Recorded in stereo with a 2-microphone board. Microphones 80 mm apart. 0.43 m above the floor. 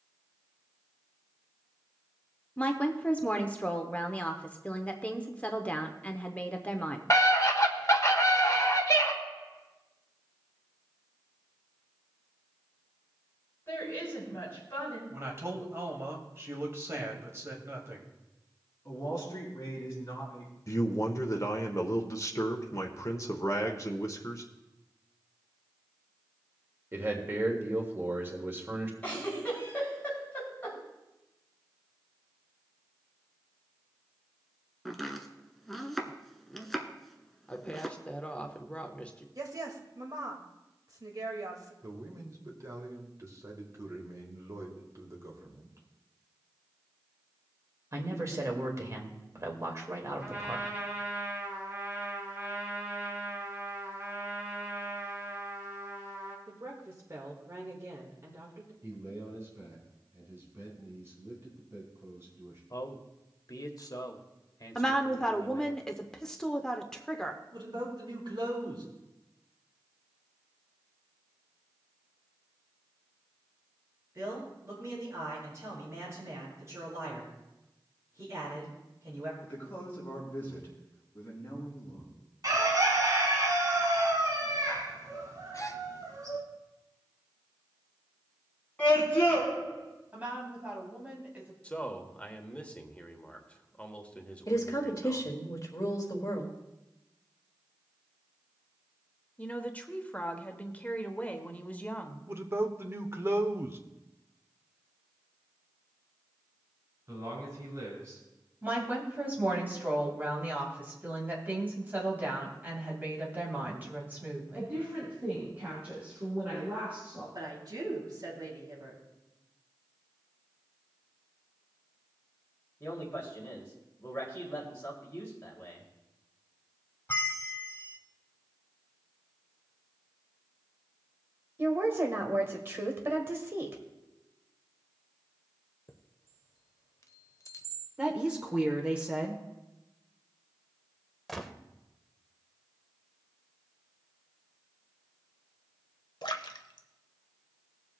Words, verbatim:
Mike went for his morning stroll around the office, feeling that things had settled down and had made up their mind. When I told Alma, she looked sad but said nothing. A Wall Street raid is not a... Do you wonder that I am a little disturbed, my prince of rags and whiskers? It had bare deal floors and was furnished. I passed that off and brought Mister Yes, yes, Mama. Snigerios. The Women's Battalion decided to remain loyal to the government. I never said a word to him, but I walked right out of the park. The breakfast bell rang again, and Doctor P- He lay on his back, and his bent knees lifted the bedclothes to a... Oh, be it so. A man without a woman is a pistol without a trigger. What about the new clothes? Bill, look me in the eye and tell me man to man that you're a liar. He added, can you ever... At the close of our visit, with a knowing look... A man without a woman is a... So, I am missing, he remarked, almost in his... It is competition which rules the world. You know, the tree frog had been carried away when he was young. What about the new clothes? So long as he lives. Mike went for his morning stroll round the office, feeling that things had settled down and had made up their mind to run smoothly. A different thing, Countess, from when I last saw. But I do, said Lady Hibbert. The only question is, will Rakib let himself be used that way? Your words are not words of truth, but of deceit. That is queer, they said.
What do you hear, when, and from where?
2.6 s a woman speaking: 20° left (ahead or behind), 0.7 m
7.1 s a scream: 40° left (ahead or behind), 1.1 m
13.7 s a woman speaking: 30° left (ahead or behind), 5 m
15.1 s a man speaking: 30° right (ahead or behind), 1.9 m
18.9 s a man speaking: 40° left (ahead or behind), 4 m
20.7 s a man speaking: 40° left (ahead or behind), 0.9 m
26.9 s a man speaking: 30° right (ahead or behind), 1.6 m
29.0 s a giggle: 20° left (ahead or behind), 5.5 m
34.9 s chopping: 5° left (ahead or behind), 1.0 m
37.5 s a woman speaking: 15° left (ahead or behind), 1.0 m
39.4 s a woman speaking: 50° right (ahead or behind), 1.8 m
41.8 s a man speaking: 40° right (ahead or behind), 2.0 m
47.9 s a man speaking: 35° right (ahead or behind), 1.7 m
50.2 s a trumpet: 25° right (ahead or behind), 2.5 m
56.5 s a woman speaking: 35° right (ahead or behind), 1.4 m
58.8 s a man speaking: 35° right (ahead or behind), 3.5 m
62.7 s a man speaking: 50° left (ahead or behind), 1.2 m
64.8 s a woman speaking: 10° left (ahead or behind), 0.7 m
67.5 s a man speaking: 70° right (ahead or behind), 3.5 m
74.2 s a man speaking: 35° right (ahead or behind), 5.5 m
79.4 s a woman speaking: 30° left (ahead or behind), 4.5 m
82.4 s a bird: 45° right (ahead or behind), 2.5 m
85.5 s a gasp: 40° left (ahead or behind), 0.9 m
88.8 s a scream: 20° left (ahead or behind), 3 m
90.1 s a woman speaking: 20° right (ahead or behind), 3 m
91.6 s a man speaking: 15° left (ahead or behind), 1.1 m
94.5 s a woman speaking: 45° left (ahead or behind), 1.6 m
99.4 s a woman speaking: 20° left (ahead or behind), 1.0 m
102.3 s a man speaking: 30° right (ahead or behind), 0.8 m
107.1 s a man speaking: 40° right (ahead or behind), 5 m
108.6 s a woman speaking: 25° right (ahead or behind), 2.5 m
114.5 s a woman speaking: 20° right (ahead or behind), 4 m
117.3 s a woman speaking: 55° right (ahead or behind), 3 m
122.8 s a man speaking: 30° left (ahead or behind), 2 m
127.1 s a bell: 30° left (ahead or behind), 0.7 m
131.6 s a woman speaking: 30° right (ahead or behind), 1.4 m
135.9 s a chime: 40° left (ahead or behind), 0.6 m
138.0 s a woman speaking: 15° right (ahead or behind), 1.0 m
141.3 s a gunshot: 5° left (ahead or behind), 0.7 m
146.2 s a splash: 65° left (ahead or behind), 0.7 m